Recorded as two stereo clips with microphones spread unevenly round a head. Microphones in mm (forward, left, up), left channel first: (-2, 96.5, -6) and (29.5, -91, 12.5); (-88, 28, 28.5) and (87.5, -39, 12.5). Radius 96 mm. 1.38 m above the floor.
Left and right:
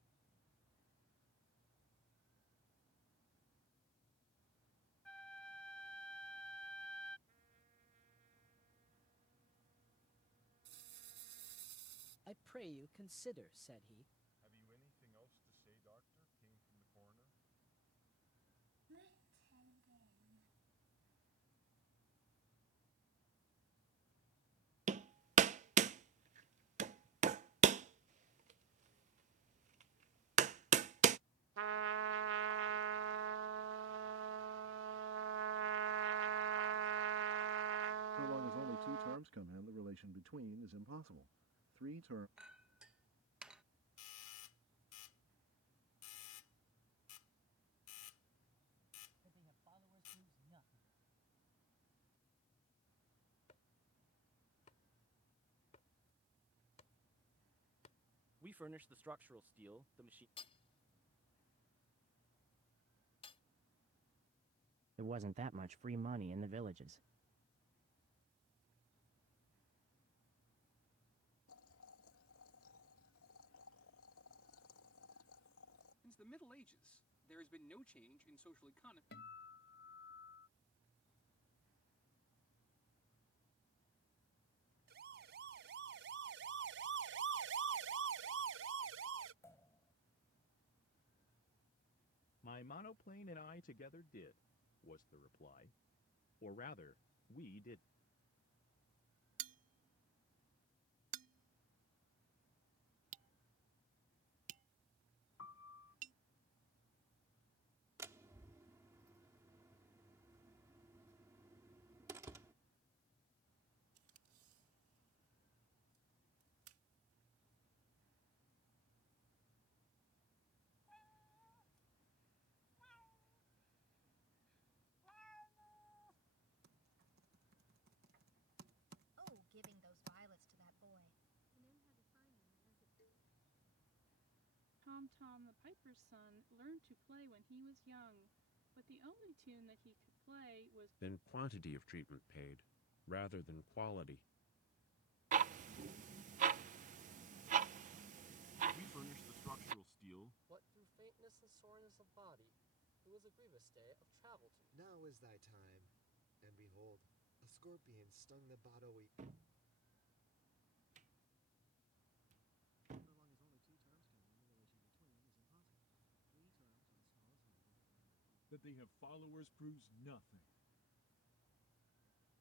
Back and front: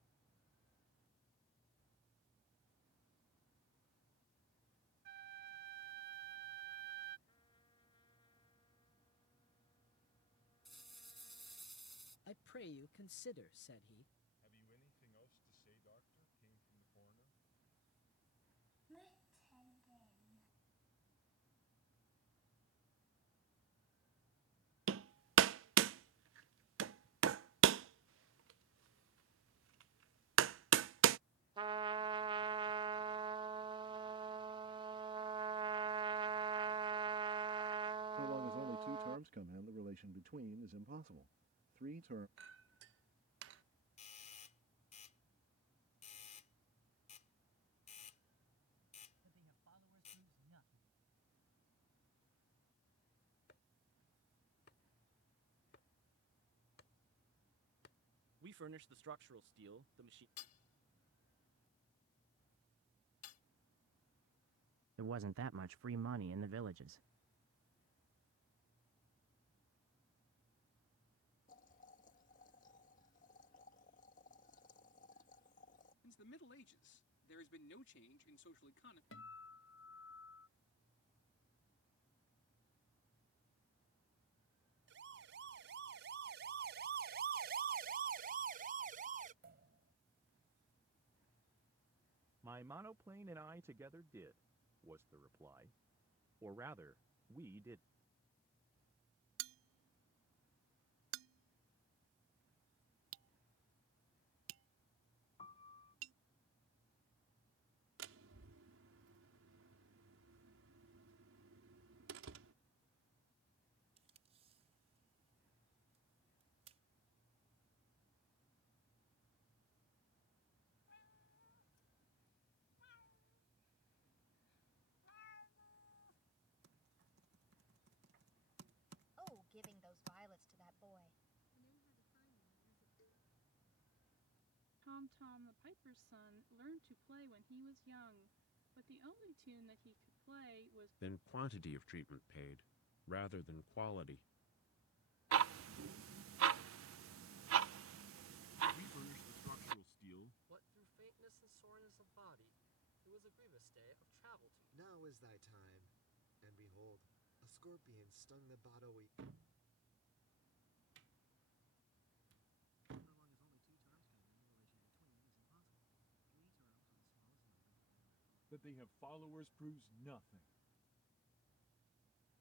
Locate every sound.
5.0 s a flute: 15° left
7.3 s a trumpet: 135° right
10.7 s a rattle: 110° right
12.3 s a man speaking: 170° right
14.4 s a man speaking: 160° right
18.9 s a child speaking: 110° right
24.9 s hammering: 35° right
31.6 s a trumpet: 80° right
38.2 s a man speaking: 65° right
42.4 s a clink: straight ahead
44.0 s a doorbell: 105° left
49.2 s a man speaking: 15° right
53.5 s chopping: 150° left
58.4 s a man speaking: straight ahead
60.4 s hammering: 160° left
65.0 s a man speaking: 25° right
71.5 s boiling: 110° left
76.0 s a man speaking: 175° right
79.1 s a guitar: 135° left
84.9 s a siren: 45° right; by 89.3 s 70° right
89.4 s a pop: 20° left
92.4 s a man speaking: 55° left
99.4 s a bell: 35° right
105.4 s a piano: 100° left
108.0 s a door slam: 5° right
114.0 s tape being pulled: 80° right
120.9 s a cat meowing: 175° right
126.6 s typing on a keyboard: 45° right
129.2 s a woman speaking: 110° right
131.5 s a woman speaking: 165° right
133.0 s a cowbell: 140° left
134.8 s a woman speaking: 50° right
141.0 s a man speaking: 130° left
145.3 s ticking: 30° right
148.7 s a man speaking: 170° right
150.5 s a man speaking: 15° right
154.7 s a man speaking: 40° right
159.2 s a cupboard door: 30° right
163.1 s a man speaking: 20° right
168.5 s a man speaking: 75° left